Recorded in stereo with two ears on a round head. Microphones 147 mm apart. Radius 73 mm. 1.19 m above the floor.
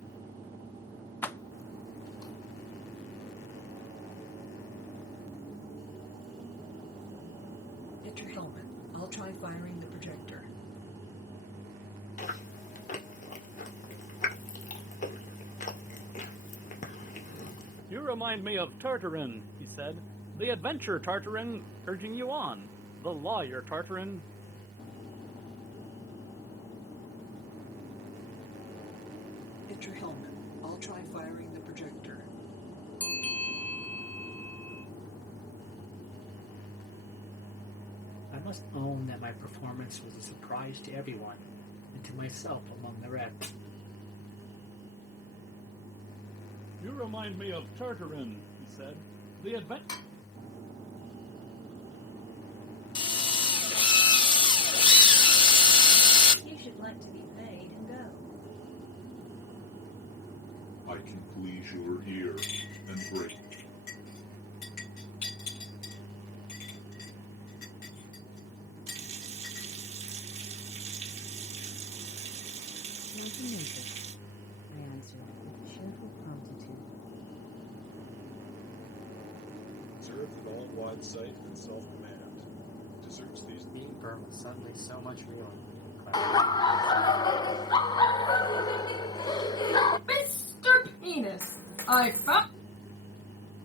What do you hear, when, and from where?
1.2 s keys jangling: 10° left (ahead or behind), 0.5 m; by 2.4 s 25° left (ahead or behind), 1.4 m
8.0 s a woman speaking: 65° left (ahead or behind), 5 m
12.2 s chewing: 50° left (ahead or behind), 1.9 m
17.9 s a man speaking: 10° right (ahead or behind), 0.6 m
29.7 s a woman speaking: 65° left (ahead or behind), 3.5 m
33.0 s a bell: 10° left (ahead or behind), 0.8 m
38.3 s a man speaking: 55° left (ahead or behind), 3.5 m
43.4 s a snare drum: 50° left (ahead or behind), 4 m
46.8 s a man speaking: centre (ahead or behind), 1.4 m
49.9 s dishes clattering: 30° left (ahead or behind), 1.5 m
53.0 s a drill: 30° left (ahead or behind), 1.2 m
56.5 s a woman speaking: 75° left (ahead or behind), 2.5 m
60.9 s a man speaking: 65° left (ahead or behind), 2.5 m
62.4 s a clink: 55° left (ahead or behind), 4 m
68.9 s a running tap: 40° right (ahead or behind), 1.4 m
73.1 s a woman speaking: 55° left (ahead or behind), 0.7 m
80.0 s a man speaking: 65° left (ahead or behind), 4 m
83.7 s a man speaking: 25° left (ahead or behind), 2.5 m
86.1 s laughter: 25° left (ahead or behind), 0.6 m
90.1 s a shout: 20° left (ahead or behind), 1.8 m
91.4 s a dropped coin: 15° left (ahead or behind), 2 m